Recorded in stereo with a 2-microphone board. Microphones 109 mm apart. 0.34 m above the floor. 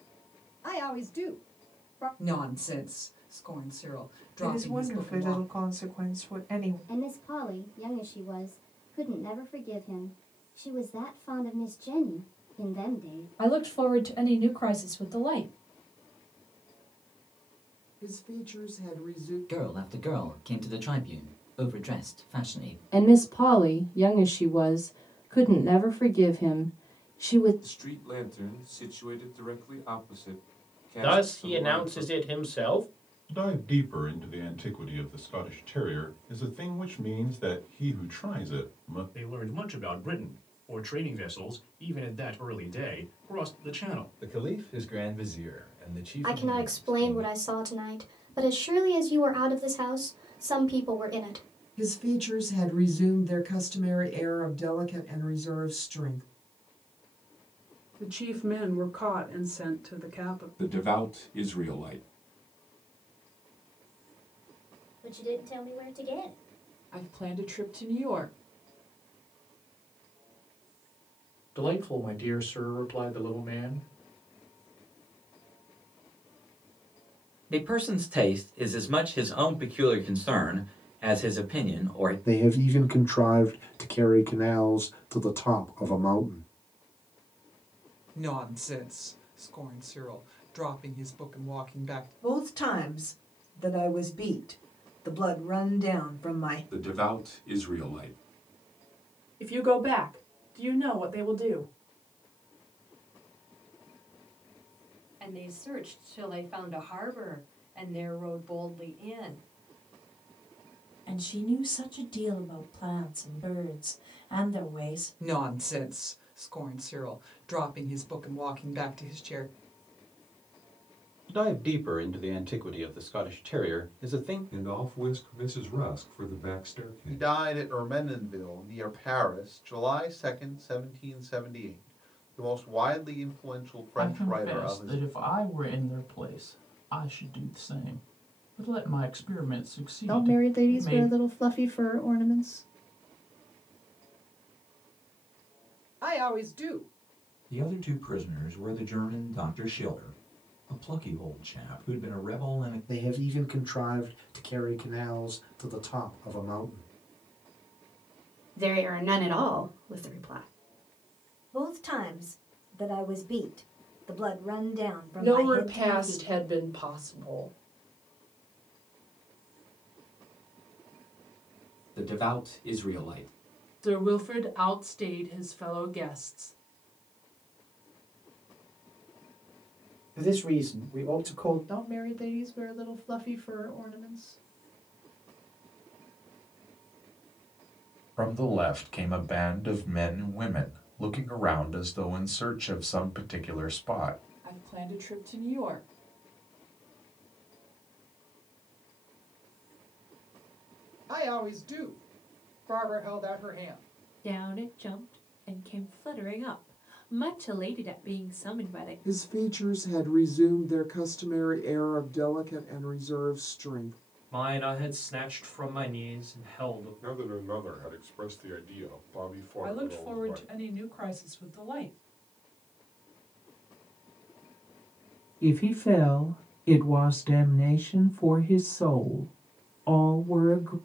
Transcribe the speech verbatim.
I always do. Nonsense, scorned Cyril, dropping his book. It is wonderfully little consequence what any... And Miss Polly, young as she was, couldn't never forgive him. She was that fond of Miss Jenny in them days. I looked forward to any new crisis with delight. His features had resumed... Girl after girl came to the tribune, overdressed, fashionable. And Miss Polly, young as she was, couldn't never forgive him. She would... Street lantern situated directly opposite. Thus he announces it himself. To dive deeper into the antiquity of the Scottish Terrier is a thing which means that he who tries it must... They learned much about Britain, for trading vessels, even at that early day, crossed the Channel. The Caliph, his Grand Vizier, and the Chief... I cannot explain what I saw tonight, but as surely as you were out of this house, some people were in it. His features had resumed their customary air of delicate and reserved strength. The chief men were caught and sent to the capital. The devout Israelite. But you didn't tell me where to get. I've planned a trip to New York. Delightful, my dear sir, replied the little man. A person's taste is as much his own peculiar concern as his opinion, or... They have even contrived to carry canals to the top of a mountain. Nonsense, scorned Cyril, dropping his book and walking back. Both times that I was beat, the blood run down from my... The devout Israelite. If you go back, do you know what they will do? And they searched till they found a harbor, and there rode boldly in. And she knew such a deal about plants and birds and their ways. Nonsense, scorned Cyril, dropping his book and walking back to his chair. To dive deeper into the antiquity of the Scottish Terrier is a thing... And off whisked Missus Rusk for the back staircase. He died at Ermenonville, near Paris, July second, seventeen seventy-eight. The most widely influential French writer of his... I confess that if I were in their place, I should do the same. But let my experiment succeed. All married ladies wear little fluffy fur ornaments. I always do. The other two prisoners were the German Doctor Schiller, a plucky old chap who'd been a rebel and... A they have even contrived to carry canals to the top of a mountain. There are none at all, was the reply. Both times that I was beat, the blood run down from my head. No repast had been possible. The devout Israelite. Sir Wilfrid outstayed his fellow guests. For this reason, we ought to call... Don't married ladies wear little fluffy fur ornaments? From the left came a band of men and women, looking around as though in search of some particular spot. I've planned a trip to New York. I always do. Barbara held out her hand. Down it jumped and came fluttering up, much elated at being summoned by the... His features had resumed their customary air of delicate and reserved strength. Mine I had snatched from my knees and held... Now that another had expressed the idea, Bobby fought... I looked forward to any new crisis with delight. If he fell, it was damnation for his soul. All were agreed.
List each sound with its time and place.
0.6 s a woman speaking: 25° left (ahead or behind), 0.9 m
2.2 s a woman speaking: 35° left (ahead or behind), 1.6 m
4.4 s a woman speaking: 5° left (ahead or behind), 1.9 m
6.9 s a woman speaking: 25° left (ahead or behind), 0.9 m
13.4 s a woman speaking: 35° left (ahead or behind), 1.6 m
18.0 s a woman speaking: 15° left (ahead or behind), 1.0 m
19.5 s a man speaking: 5° left (ahead or behind), 1.0 m
22.9 s a woman speaking: 30° left (ahead or behind), 1.1 m
27.6 s a man speaking: 35° left (ahead or behind), 1.8 m
31.0 s a man speaking: 5° left (ahead or behind), 1.0 m
33.3 s a man speaking: 10° left (ahead or behind), 1.3 m
39.1 s a man speaking: 5° left (ahead or behind), 1.4 m
44.2 s a man speaking: 5° right (ahead or behind), 1.2 m
46.2 s a woman speaking: 35° right (ahead or behind), 1.1 m
51.8 s a woman speaking: centre (ahead or behind), 2.0 m
58.0 s a woman speaking: 10° right (ahead or behind), 0.8 m
60.6 s a man speaking: 20° left (ahead or behind), 1.6 m
65.0 s a woman speaking: 35° left (ahead or behind), 1.7 m
66.9 s a woman speaking: 10° right (ahead or behind), 0.8 m
71.5 s a man speaking: 25° left (ahead or behind), 1.6 m
77.5 s a man speaking: 10° right (ahead or behind), 1.1 m
82.2 s a man speaking: 20° left (ahead or behind), 0.9 m
88.2 s a woman speaking: centre (ahead or behind), 0.9 m
92.2 s a woman speaking: 30° left (ahead or behind), 1.3 m
96.7 s a man speaking: 5° left (ahead or behind), 1.8 m
99.4 s a woman speaking: 25° right (ahead or behind), 1.4 m
105.2 s a woman speaking: 5° right (ahead or behind), 1.7 m
111.1 s a woman speaking: 45° left (ahead or behind), 1.9 m
115.2 s a woman speaking: 5° right (ahead or behind), 0.9 m
121.3 s a man speaking: 10° right (ahead or behind), 0.8 m
124.5 s a man speaking: 45° left (ahead or behind), 2 m
127.1 s a man speaking: centre (ahead or behind), 1.0 m
134.0 s a woman speaking: 55° left (ahead or behind), 2 m
140.1 s a woman speaking: 25° left (ahead or behind), 0.8 m
146.0 s a woman speaking: 20° right (ahead or behind), 0.8 m
147.5 s a man speaking: 45° left (ahead or behind), 2 m
152.9 s a man speaking: 50° left (ahead or behind), 1.9 m
158.6 s a woman speaking: 25° right (ahead or behind), 0.9 m
161.5 s a woman speaking: 15° right (ahead or behind), 1.5 m
165.2 s a woman speaking: 35° right (ahead or behind), 1.1 m
172.0 s a man speaking: 45° left (ahead or behind), 2 m
173.8 s a woman speaking: 5° right (ahead or behind), 1.0 m
180.2 s a man speaking: 5° right (ahead or behind), 1.4 m
181.7 s a woman speaking: 5° left (ahead or behind), 1.1 m
188.2 s a man speaking: 5° left (ahead or behind), 1.7 m
194.4 s a woman speaking: 25° right (ahead or behind), 1.0 m
201.1 s a woman speaking: 35° right (ahead or behind), 1.0 m
204.2 s a woman speaking: 20° left (ahead or behind), 0.9 m
209.1 s a woman speaking: 30° left (ahead or behind), 0.9 m
214.3 s a man speaking: 10° right (ahead or behind), 1.7 m
217.0 s a man speaking: 20° right (ahead or behind), 1.1 m
219.6 s a woman speaking: centre (ahead or behind), 2.0 m
225.4 s a woman speaking: 20° left (ahead or behind), 1.3 m